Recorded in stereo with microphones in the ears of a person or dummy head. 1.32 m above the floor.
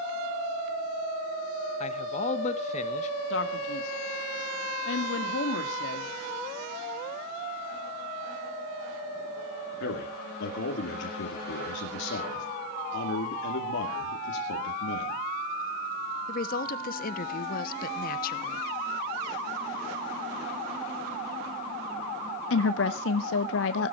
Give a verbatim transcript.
I have all but finished. Socrates. And when Homer says, Harry, like all the educated boys of the South, honored and admired and spoke of men. The result of this interview was but natural. And her breast seemed so dried up.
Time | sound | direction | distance
1.8 | a man speaking | 45° left (ahead or behind) | 1.2 m
3.3 | a man speaking | 80° left | 2 m
9.8 | a man speaking | 70° left (ahead or behind) | 3 m
16.3 | a woman speaking | 55° left (ahead or behind) | 1.2 m
22.5 | a woman speaking | 70° left (ahead or behind) | 1.1 m